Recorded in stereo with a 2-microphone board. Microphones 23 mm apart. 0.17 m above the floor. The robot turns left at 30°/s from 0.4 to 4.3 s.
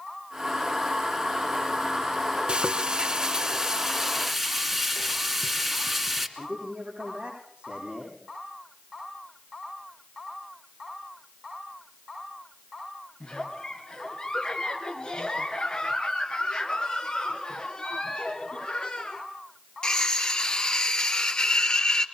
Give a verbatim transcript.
And did he never come back? Said Ned.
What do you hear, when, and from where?
2.5 s frying: 115° right, 2.5 m; by 6.3 s 170° right, 2.5 m
6.4 s a man speaking: 50° right (ahead or behind), 10 m
13.2 s a giggle: 40° left (ahead or behind), 2.5 m
19.8 s cutlery clinking: 40° left (ahead or behind), 1.5 m